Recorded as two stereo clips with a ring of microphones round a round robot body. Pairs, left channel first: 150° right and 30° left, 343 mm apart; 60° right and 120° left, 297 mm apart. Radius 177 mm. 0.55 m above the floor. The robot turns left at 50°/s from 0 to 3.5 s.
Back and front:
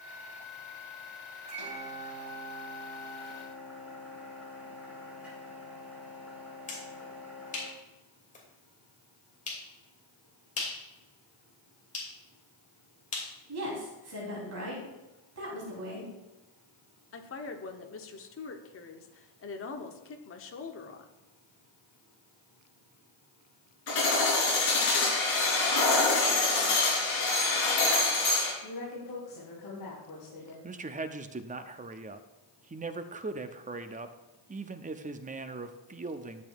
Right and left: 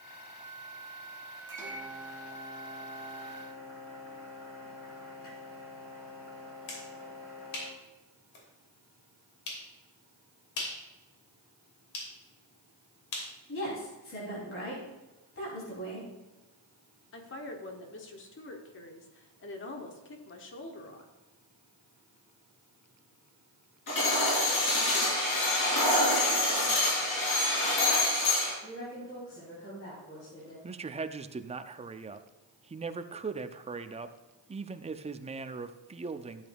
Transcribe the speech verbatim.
Yes, said Button-Bright. That was the way. I fired one that Mister Stewart carries, and it almost kicked my shoulder off. You reckon folks ever come back for us today? Mister Hedges did not hurry up. He never could have hurried up, even if his manner of fielding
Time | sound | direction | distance
1.5 | a microwave | 45° left | 4.5 m
6.7 | a finger snap | 80° right | 3 m
13.5 | a woman speaking | 15° right | 4 m
17.1 | a woman speaking | 105° right | 1.2 m
23.9 | hammering | 100° right | 5.5 m
28.6 | a woman speaking | 115° right | 4.5 m
30.6 | a man speaking | 75° left | 0.6 m